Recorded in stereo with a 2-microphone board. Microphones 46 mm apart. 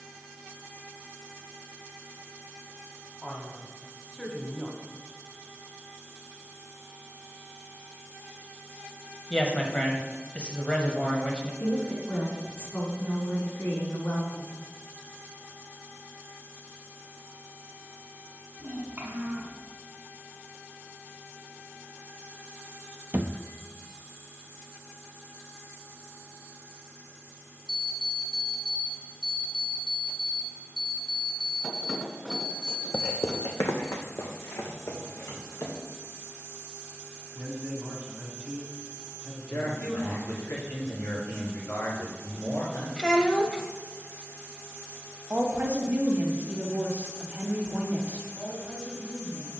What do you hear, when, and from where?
3.2 s a man speaking: 5° right (ahead or behind), 1.2 m
9.3 s a man speaking: 20° left (ahead or behind), 1.0 m
11.6 s a woman speaking: 55° left (ahead or behind), 2.5 m
18.6 s a child speaking: 35° right (ahead or behind), 1.6 m
23.1 s a thud: 35° right (ahead or behind), 0.5 m
27.7 s an alarm clock: 10° left (ahead or behind), 1.2 m
32.9 s footsteps: 60° left (ahead or behind), 0.6 m; by 35.7 s 85° left, 2.5 m
37.3 s a man speaking: 25° right (ahead or behind), 1.8 m
39.5 s a man speaking: 60° left (ahead or behind), 3 m
43.0 s a child speaking: 15° left (ahead or behind), 0.6 m
45.3 s a woman speaking: 35° right (ahead or behind), 1.4 m
48.4 s a woman speaking: 20° left (ahead or behind), 1.8 m